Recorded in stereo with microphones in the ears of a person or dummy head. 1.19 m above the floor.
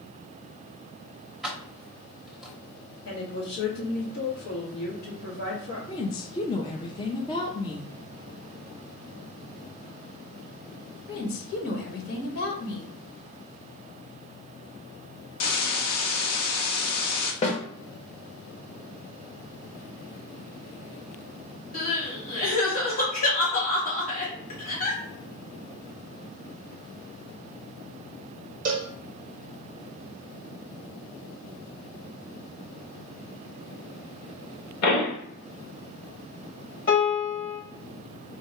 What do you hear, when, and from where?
1.4 s keys jangling: 5° left (ahead or behind), 0.8 m
3.0 s a woman speaking: 70° left (ahead or behind), 1.6 m
5.9 s a woman speaking: 20° left (ahead or behind), 0.5 m
11.1 s a woman speaking: 70° left (ahead or behind), 1.4 m
15.4 s a hiss: 75° left (ahead or behind), 1.1 m
17.4 s a snare drum: 40° left (ahead or behind), 1.0 m
21.7 s crying: 50° left (ahead or behind), 1.5 m
28.6 s a cowbell: 35° right (ahead or behind), 0.8 m
34.8 s a pop: 80° left, 1.5 m
36.9 s a piano: 45° left (ahead or behind), 1.3 m